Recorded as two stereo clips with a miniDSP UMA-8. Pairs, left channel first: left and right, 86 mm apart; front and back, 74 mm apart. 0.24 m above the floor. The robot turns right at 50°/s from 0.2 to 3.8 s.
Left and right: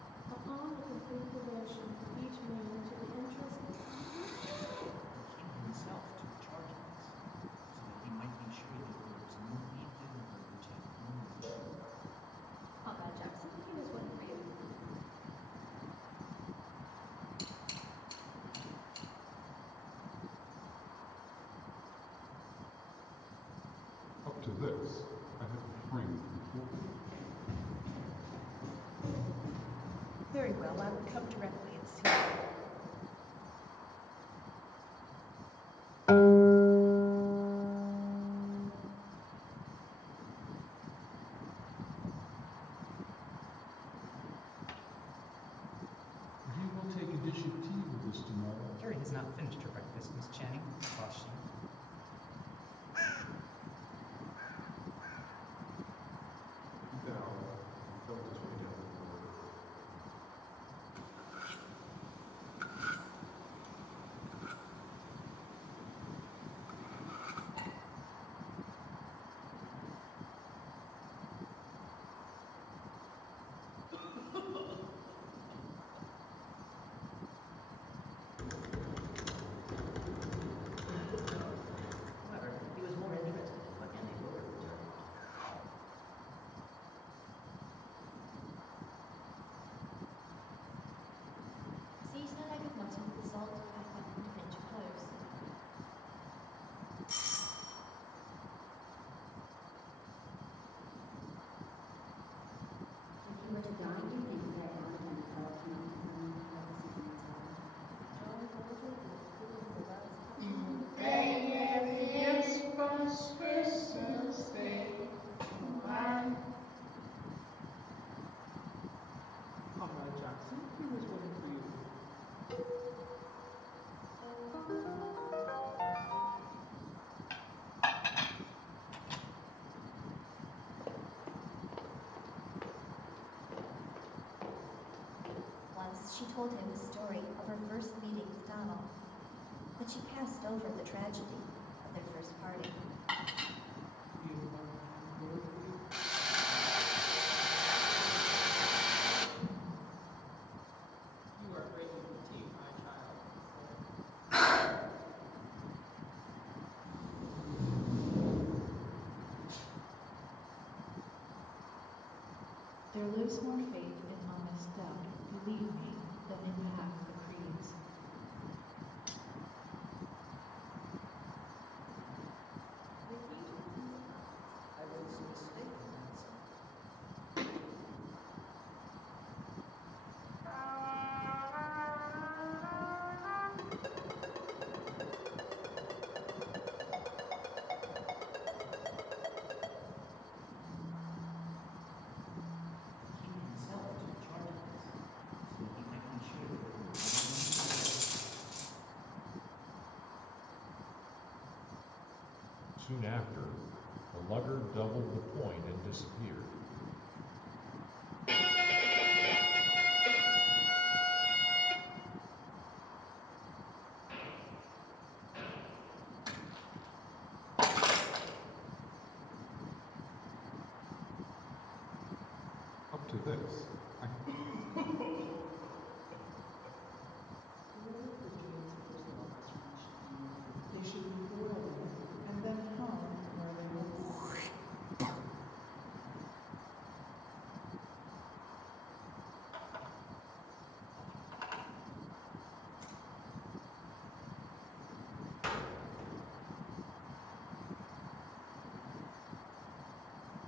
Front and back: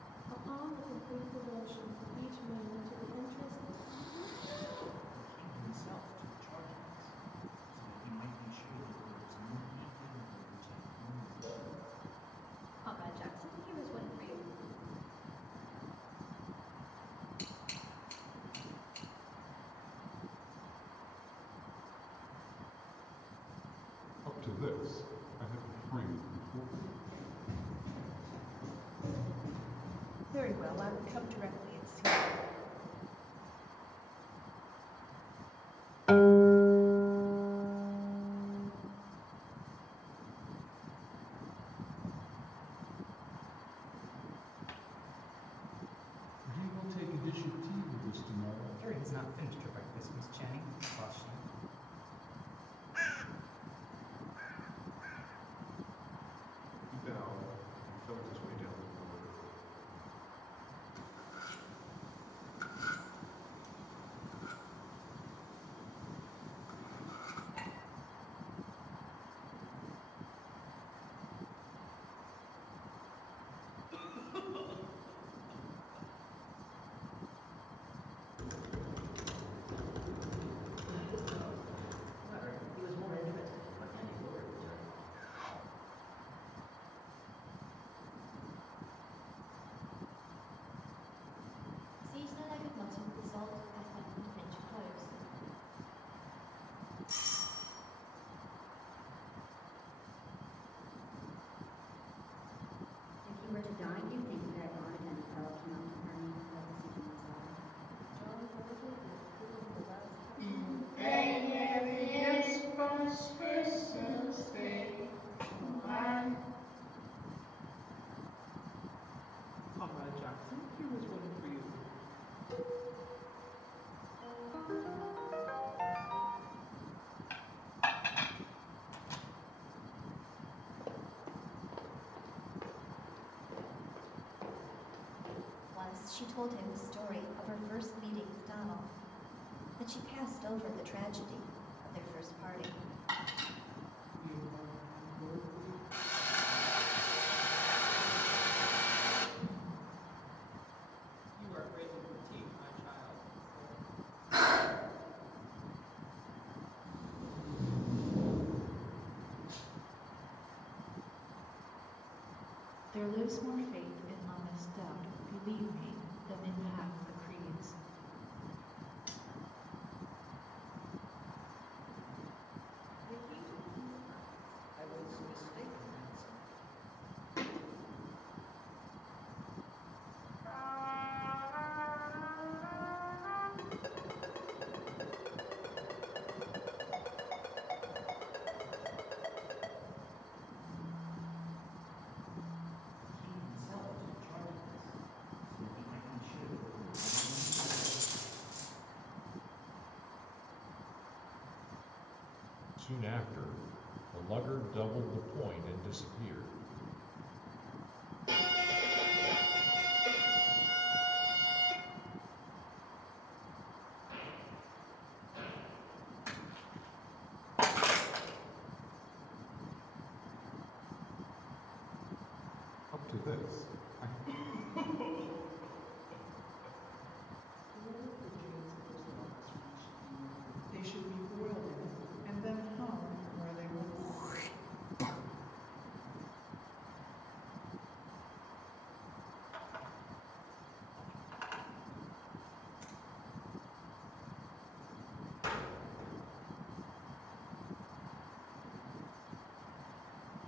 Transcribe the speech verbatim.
Upon the complete devotion of each man to the interest of He himself took charge of us, so that he might be sure that there was no weed given her which had no root. Papa Jackson, here is one for you. Up to this, I have refrained from quoting. Very well, I will come directly and see you. He will take a dish of tea with us tomorrow. Carrie has not finished her breakfast, Miss Channing, quoth she. He bowed and felt his way down the corridor. I hope so. However, he was more interested in what Annie Bullard returned. Season an egg of mutton with salt, pepper, and a pinch of cloves. If you were to die, do you think that Aunt Annabelle came up to Vermont without the seasoning supper? John Porter was putting the last touch on it. Yes, Christmas Day. Why? Papa Jackson, here is one for you. Once she told him the story of her first meeting with Donald. Then she passed over the tragedy of their first parting. You brought Anne Bullard with you? You are greatly fatigued, my child. There lives more faith in honest doubt, believe me, than in half the creeds. The heat of these apples. I was mistaken, handsome. He himself took charge of us, so that he might be sure that there was no weed. Soon after, the lugger doubled the point and disappeared. Up to this, I... Whoever Virginia's post office reached the interview, they should be broiled in it and then hung where they went.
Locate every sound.
0.3 s a woman speaking: 60° left, 2 m; by 3.6 s 135° right, 2 m
3.7 s a zipper: 5° left, 1.5 m
5.1 s a man speaking: 5° right, 1.6 m
11.4 s a cowbell: 165° left, 3 m
12.8 s a woman speaking: 120° right, 2 m
17.4 s scissors: 70° right, 2.5 m
24.2 s a man speaking: 125° left, 1.6 m
26.7 s running footsteps: 155° right, 3 m
30.3 s a woman speaking: 155° right, 1.0 m
32.0 s a clap: 155° right, 3 m
36.1 s a guitar: 80° left, 0.5 m
41.4 s knocking: 95° right, 0.9 m
44.7 s a cupboard door: 40° left, 0.7 m
46.5 s a man speaking: 145° left, 1.7 m
48.8 s a man speaking: 170° left, 1.4 m
50.8 s a camera shutter: 130° right, 3 m
52.9 s a bird: 90° left, 0.6 m
56.9 s a man speaking: 95° right, 3 m
61.0 s cutlery clinking: 20° right, 1.1 m
67.5 s a clink: 75° right, 3 m
73.9 s a cough: 100° right, 2 m
78.4 s typing on a keyboard: 175° left, 1.0 m
82.2 s a man speaking: 175° right, 2 m
85.1 s a whoosh: 100° left, 0.7 m
92.0 s a woman speaking: 170° left, 1.1 m
97.1 s a doorbell: 160° right, 3.5 m
103.2 s a woman speaking: 75° right, 3 m
108.2 s a woman speaking: 55° left, 1.3 m
110.4 s singing: 55° right, 1.6 m
115.4 s a snare drum: 75° right, 3 m
119.8 s a woman speaking: 70° right, 2 m
122.5 s a cowbell: 15° right, 0.9 m
124.2 s a ringtone: 100° left, 0.5 m
127.3 s dishes clattering: 40° left, 0.8 m
128.9 s a microwave: 25° left, 1.0 m
130.8 s running footsteps: 150° right, 0.8 m; by 135.4 s 175° left, 3.5 m
135.7 s a woman speaking: 115° right, 1.7 m
142.6 s dishes clattering: 165° right, 1.1 m
144.2 s a woman speaking: 155° right, 3 m
145.9 s sawing: 15° right, 0.9 m
149.4 s a thud: straight behind, 2 m
151.4 s a woman speaking: 130° right, 2 m
154.3 s breathing: 170° left, 0.8 m
156.8 s tape being pulled: 145° right, 3.5 m
162.9 s a woman speaking: 100° right, 1.9 m
169.1 s keys jangling: 145° right, 0.7 m
173.1 s a woman speaking: 110° right, 2.5 m
174.8 s a man speaking: 70° right, 1.8 m
177.4 s a thud: 50° right, 1.1 m
180.4 s a trumpet: 40° right, 1.7 m
183.6 s a ringtone: 55° right, 1.3 m
190.4 s a phone buzzing: 120° right, 3.5 m
193.0 s a man speaking: straight behind, 2 m
196.9 s a rattle: 175° right, 2.5 m
202.8 s a man speaking: 110° left, 1.0 m
208.3 s a violin: 160° left, 1.0 m
214.1 s a gunshot: 175° left, 3.5 m
216.3 s crushing: 125° right, 1.5 m
222.9 s a man speaking: 15° left, 1.3 m
224.3 s a cough: 75° right, 1.7 m
227.7 s a woman speaking: 140° right, 3.5 m
230.7 s a woman speaking: 90° right, 3.5 m
233.9 s throat clearing: 40° right, 0.6 m
239.5 s a running tap: 120° right, 1.8 m
245.4 s a door slam: straight behind, 3.5 m